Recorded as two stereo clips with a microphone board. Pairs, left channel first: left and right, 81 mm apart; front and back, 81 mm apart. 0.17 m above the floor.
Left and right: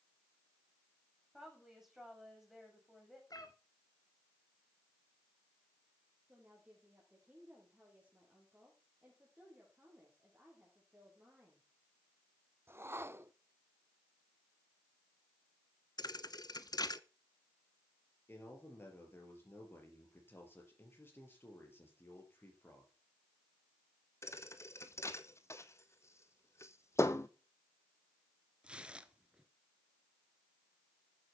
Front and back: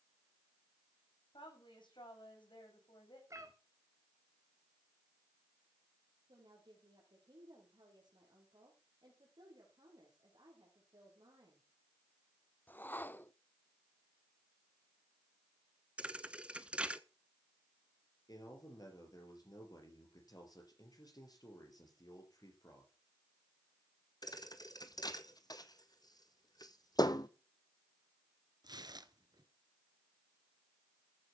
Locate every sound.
1.3 s a woman speaking: straight ahead, 8 m
3.3 s a cat meowing: 130° left, 1.9 m
6.3 s a woman speaking: 165° right, 4.5 m
12.7 s a whoosh: 50° right, 0.5 m
16.0 s a thud: 105° left, 0.8 m
18.3 s a man speaking: 30° left, 4 m
24.2 s a thud: 35° left, 1.1 m
28.6 s tearing paper: 165° right, 1.2 m